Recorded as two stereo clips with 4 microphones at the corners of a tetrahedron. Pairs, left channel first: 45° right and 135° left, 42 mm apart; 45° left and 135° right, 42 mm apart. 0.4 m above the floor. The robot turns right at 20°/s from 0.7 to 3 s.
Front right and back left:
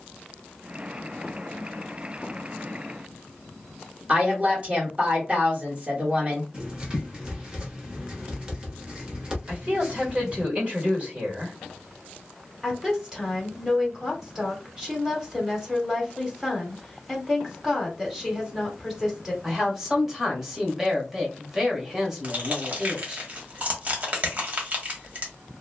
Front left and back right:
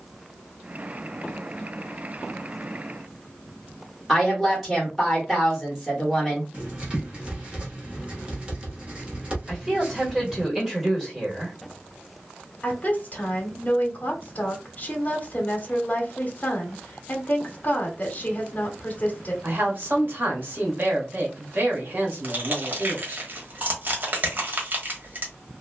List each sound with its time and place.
4.1 s a woman speaking: 145° left, 1.4 m
6.5 s writing: straight behind, 1.1 m
9.5 s a man speaking: 140° left, 1.8 m
12.6 s a woman speaking: 65° left, 1.1 m
19.4 s a man speaking: 145° right, 1.3 m
22.2 s crushing: 175° right, 1.0 m